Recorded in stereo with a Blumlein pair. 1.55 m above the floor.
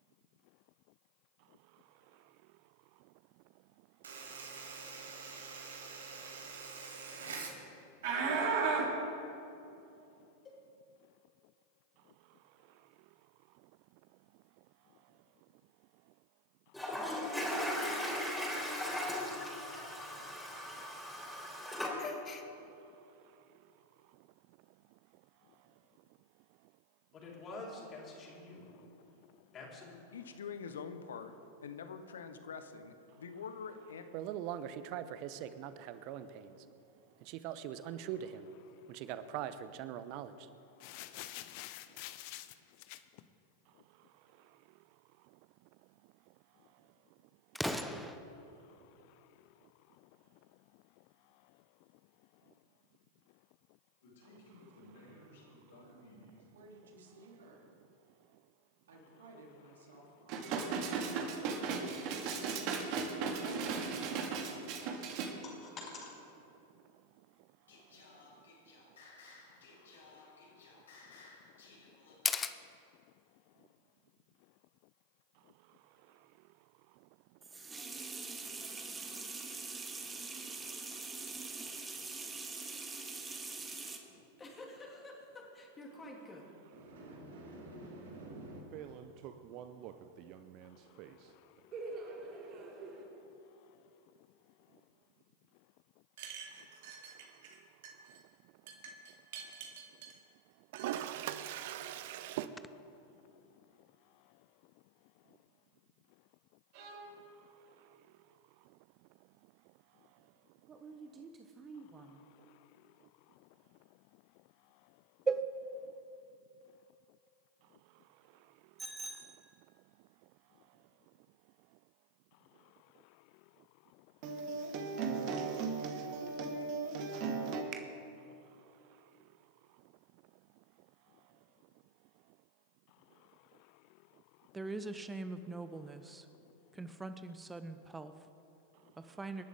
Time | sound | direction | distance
4.0 | a buzzer | 65° right | 2 m
8.0 | a shout | 55° right | 4.5 m
10.4 | a cowbell | 25° left | 4 m
16.7 | a toilet flushing | 5° left | 3.5 m
22.0 | a gasp | 25° left | 1.3 m
27.1 | a man speaking | 30° left | 4.5 m
30.1 | a man speaking | 65° left | 1.1 m
34.1 | a man speaking | 45° right | 0.9 m
40.8 | crumpling | 45° left | 0.7 m
47.5 | an explosion | straight ahead | 1.0 m
54.0 | a man speaking | 65° left | 7 m
56.5 | a woman speaking | 60° right | 3.5 m
60.3 | dishes clattering | 45° right | 2.0 m
65.4 | a dropped coin | 25° left | 4.5 m
67.7 | singing | 65° left | 5.5 m
72.2 | a camera shutter | 20° left | 0.7 m
77.4 | a running tap | 15° right | 1.7 m
84.1 | a giggle | 15° left | 2.5 m
86.7 | a sliding door | 60° right | 6.5 m
88.7 | a man speaking | 40° right | 0.7 m
91.7 | laughter | 35° right | 5 m
96.2 | a clink | 50° right | 2 m
100.7 | a toilet flushing | 50° right | 0.6 m
102.6 | snoring | 10° left | 0.5 m
106.7 | a violin | 45° right | 5 m
110.7 | a woman speaking | 25° right | 1.0 m
115.3 | a cowbell | 15° right | 0.7 m
118.8 | a bicycle bell | 15° right | 3.5 m
124.2 | a guitar | 45° right | 1.8 m
127.7 | a finger snap | 35° right | 1.3 m
134.5 | a woman speaking | 10° right | 0.7 m